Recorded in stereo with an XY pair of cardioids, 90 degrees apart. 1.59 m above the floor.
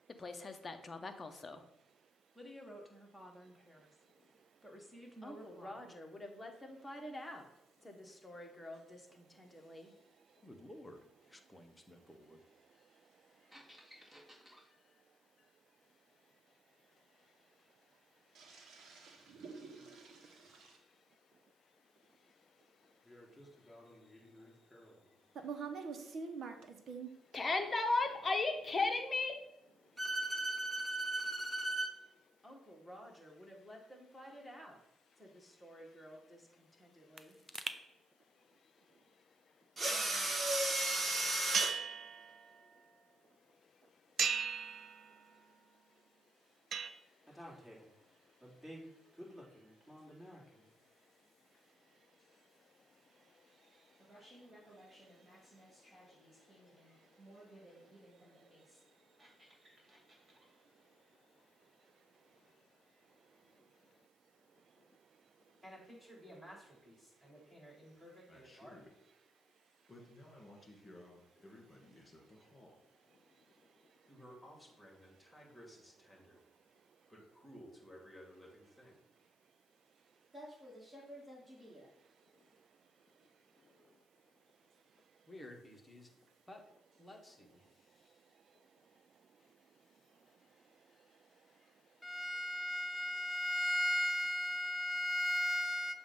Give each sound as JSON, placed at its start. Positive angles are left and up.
{"t": 0.1, "sound": "a woman speaking", "azimuth_deg": 35, "distance_m": 0.8}
{"t": 2.4, "sound": "a woman speaking", "azimuth_deg": 0, "distance_m": 1.6}
{"t": 5.2, "sound": "a woman speaking", "azimuth_deg": 20, "distance_m": 1.3}
{"t": 10.4, "sound": "a man speaking", "azimuth_deg": 15, "distance_m": 0.9}
{"t": 13.5, "sound": "a squeak", "azimuth_deg": -10, "distance_m": 1.8}
{"t": 18.4, "sound": "a toilet flushing", "azimuth_deg": -70, "distance_m": 1.0}
{"t": 23.0, "sound": "a man speaking", "azimuth_deg": 20, "distance_m": 3.0}
{"t": 25.4, "sound": "a woman speaking", "azimuth_deg": -55, "distance_m": 1.0}
{"t": 27.3, "sound": "a shout", "azimuth_deg": 35, "distance_m": 1.0}
{"t": 30.0, "sound": "a violin", "azimuth_deg": -5, "distance_m": 1.0}
{"t": 32.4, "sound": "a woman speaking", "azimuth_deg": 10, "distance_m": 1.7}
{"t": 37.2, "sound": "a pop", "azimuth_deg": -10, "distance_m": 0.5}
{"t": 39.8, "sound": "a drill", "azimuth_deg": -35, "distance_m": 1.4}
{"t": 41.5, "sound": "a bell", "azimuth_deg": -55, "distance_m": 0.5}
{"t": 47.3, "sound": "a man speaking", "azimuth_deg": -5, "distance_m": 2.5}
{"t": 54.0, "sound": "a woman speaking", "azimuth_deg": -20, "distance_m": 2.5}
{"t": 59.2, "sound": "a squeak", "azimuth_deg": -25, "distance_m": 2.0}
{"t": 65.6, "sound": "a man speaking", "azimuth_deg": -5, "distance_m": 3.5}
{"t": 68.3, "sound": "a man speaking", "azimuth_deg": 25, "distance_m": 2.5}
{"t": 74.1, "sound": "a man speaking", "azimuth_deg": 15, "distance_m": 2.5}
{"t": 80.3, "sound": "a woman speaking", "azimuth_deg": -10, "distance_m": 2.0}
{"t": 85.3, "sound": "a man speaking", "azimuth_deg": 20, "distance_m": 1.3}
{"t": 92.0, "sound": "a violin", "azimuth_deg": 20, "distance_m": 0.6}